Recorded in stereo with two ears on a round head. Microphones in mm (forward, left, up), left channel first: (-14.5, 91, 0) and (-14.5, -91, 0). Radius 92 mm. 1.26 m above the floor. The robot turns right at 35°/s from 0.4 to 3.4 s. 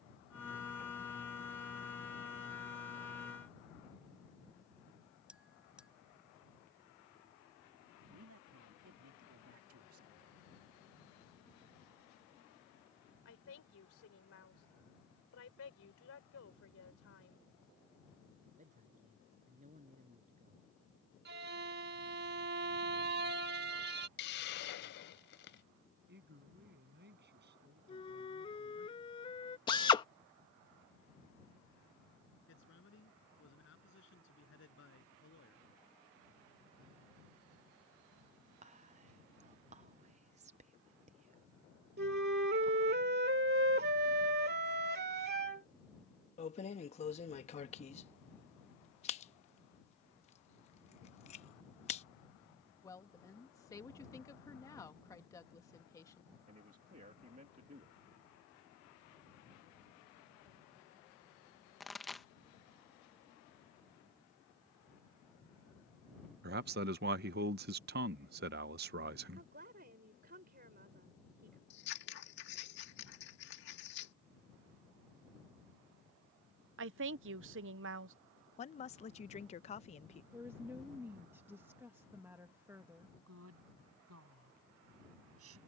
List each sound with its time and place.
5.3 s a bell: 5° right (ahead or behind)
8.1 s a man speaking: 80° right
13.2 s a woman speaking: 65° left (ahead or behind)
18.6 s a man speaking: 35° right (ahead or behind)
21.2 s a violin: 50° right (ahead or behind)
24.2 s a hiss: 50° left (ahead or behind)
26.1 s a man speaking: 55° right (ahead or behind)
27.9 s a flute: 25° left (ahead or behind)
29.7 s a drill: 25° left (ahead or behind)
32.5 s a man speaking: 55° left (ahead or behind)
38.6 s whispering: 30° right (ahead or behind)
42.0 s a flute: 50° right (ahead or behind)
46.4 s keys jangling: 30° left (ahead or behind)
52.8 s a woman speaking: 15° left (ahead or behind)
56.4 s a man speaking: 40° right (ahead or behind)
61.8 s a pop: centre (ahead or behind)
66.4 s a man speaking: 45° right (ahead or behind)
69.3 s a woman speaking: 45° right (ahead or behind)
71.7 s scissors: 50° left (ahead or behind)
76.8 s a woman speaking: 60° right (ahead or behind)
78.6 s a woman speaking: 30° left (ahead or behind)
80.3 s a woman speaking: 10° right (ahead or behind)
83.3 s a woman speaking: 80° right